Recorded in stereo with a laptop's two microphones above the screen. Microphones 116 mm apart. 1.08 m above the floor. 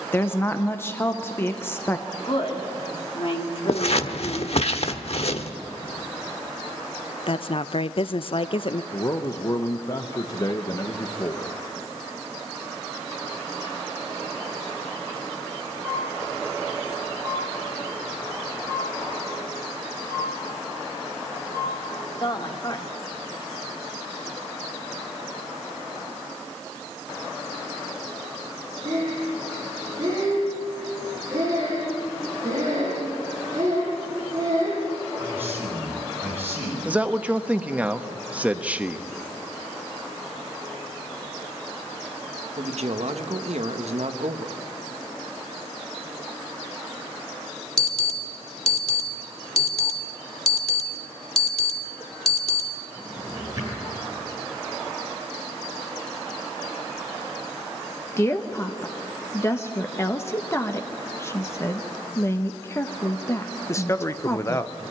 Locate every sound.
0.1 s a woman speaking: 20° left (ahead or behind), 0.7 m
2.1 s a woman speaking: 50° left (ahead or behind), 2.5 m
3.7 s scissors: 60° left (ahead or behind), 1.1 m
7.3 s a woman speaking: 50° left (ahead or behind), 0.5 m
8.9 s a man speaking: 35° left (ahead or behind), 0.7 m
15.8 s a camera shutter: 25° right (ahead or behind), 10 m
22.1 s a woman speaking: 40° left (ahead or behind), 3 m
28.8 s breathing: 30° right (ahead or behind), 9 m
35.2 s a man speaking: 20° right (ahead or behind), 5 m
36.9 s a man speaking: 10° right (ahead or behind), 1.3 m
42.6 s a man speaking: 70° right (ahead or behind), 1.2 m
47.8 s an alarm: 5° left (ahead or behind), 2.5 m
53.0 s a drawer: 30° right (ahead or behind), 10 m
58.2 s a woman speaking: 25° left (ahead or behind), 1.3 m
63.7 s a man speaking: 25° left (ahead or behind), 0.7 m